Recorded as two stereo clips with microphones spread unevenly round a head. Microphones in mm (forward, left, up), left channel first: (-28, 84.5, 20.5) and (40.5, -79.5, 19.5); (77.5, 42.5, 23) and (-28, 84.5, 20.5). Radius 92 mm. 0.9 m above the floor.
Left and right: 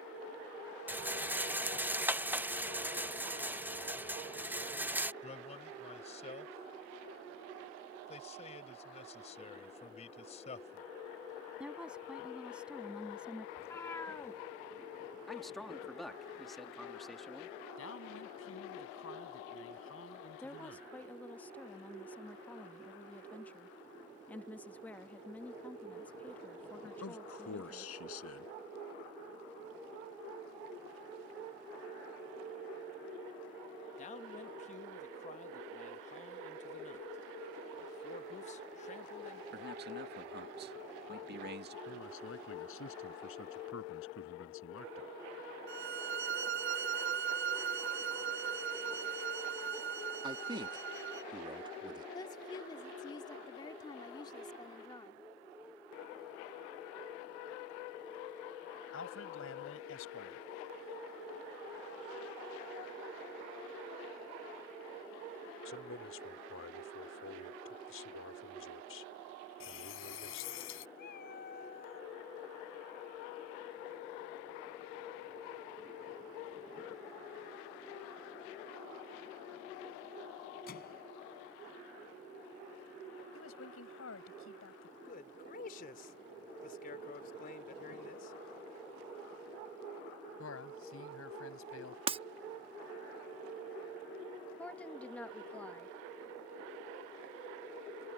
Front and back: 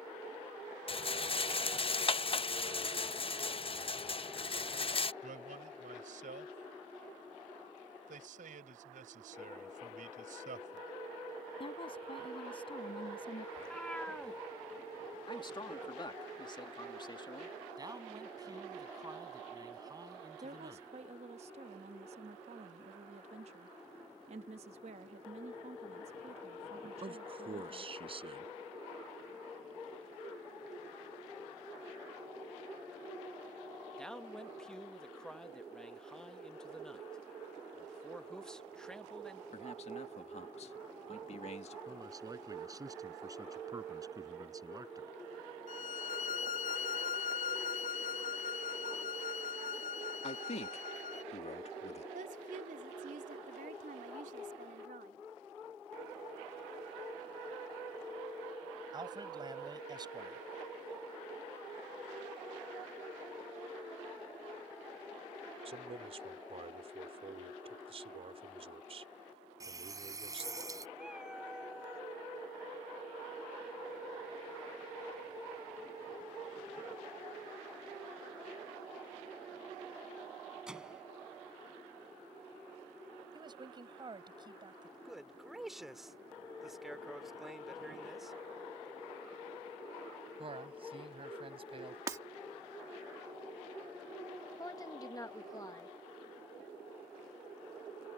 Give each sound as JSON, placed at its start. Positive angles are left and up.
{"t": 0.9, "sound": "a rattle", "azimuth_deg": 10}
{"t": 5.2, "sound": "a man speaking", "azimuth_deg": 170}
{"t": 11.6, "sound": "a woman speaking", "azimuth_deg": 20}
{"t": 13.6, "sound": "a cat meowing", "azimuth_deg": 50}
{"t": 15.3, "sound": "a man speaking", "azimuth_deg": 25}
{"t": 17.8, "sound": "a man speaking", "azimuth_deg": 105}
{"t": 20.4, "sound": "a woman speaking", "azimuth_deg": -165}
{"t": 27.0, "sound": "a man speaking", "azimuth_deg": 120}
{"t": 34.0, "sound": "a man speaking", "azimuth_deg": 65}
{"t": 39.5, "sound": "a man speaking", "azimuth_deg": -45}
{"t": 41.9, "sound": "a man speaking", "azimuth_deg": 100}
{"t": 45.7, "sound": "a violin", "azimuth_deg": -50}
{"t": 50.2, "sound": "a man speaking", "azimuth_deg": -5}
{"t": 52.1, "sound": "a woman speaking", "azimuth_deg": 180}
{"t": 58.9, "sound": "a man speaking", "azimuth_deg": 105}
{"t": 65.7, "sound": "a man speaking", "azimuth_deg": 125}
{"t": 69.6, "sound": "a running tap", "azimuth_deg": 100}
{"t": 71.0, "sound": "a cat meowing", "azimuth_deg": 75}
{"t": 80.7, "sound": "a microwave", "azimuth_deg": 75}
{"t": 83.3, "sound": "a woman speaking", "azimuth_deg": 110}
{"t": 85.0, "sound": "a man speaking", "azimuth_deg": 70}
{"t": 90.4, "sound": "a man speaking", "azimuth_deg": 120}
{"t": 92.1, "sound": "breaking glass", "azimuth_deg": -130}
{"t": 94.6, "sound": "a woman speaking", "azimuth_deg": 30}